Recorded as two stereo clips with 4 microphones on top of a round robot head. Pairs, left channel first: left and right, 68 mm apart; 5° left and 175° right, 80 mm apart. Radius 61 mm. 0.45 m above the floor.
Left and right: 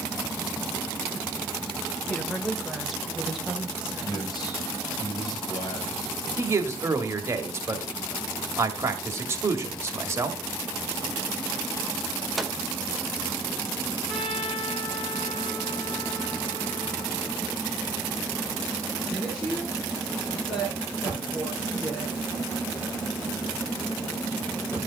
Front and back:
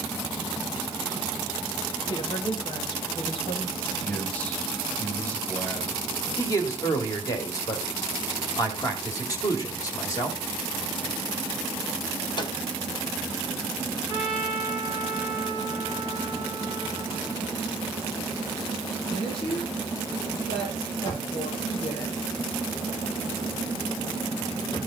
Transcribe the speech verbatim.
He hardly glass for his father. Yes, he was glad. He gives earlier days, but I practice exclusions myself. Didn't you? But, of course, you didn't.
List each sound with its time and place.
2.1 s a woman speaking: 15° left, 2 m; by 4.3 s 15° right, 4 m
4.0 s a man speaking: 65° left, 3 m
6.4 s a man speaking: 45° right, 2 m
12.4 s a microwave: straight ahead, 1.5 m
14.1 s a trumpet: straight ahead, 7 m
19.1 s a woman speaking: 10° left, 7.5 m
21.1 s a drawer: 25° left, 9.5 m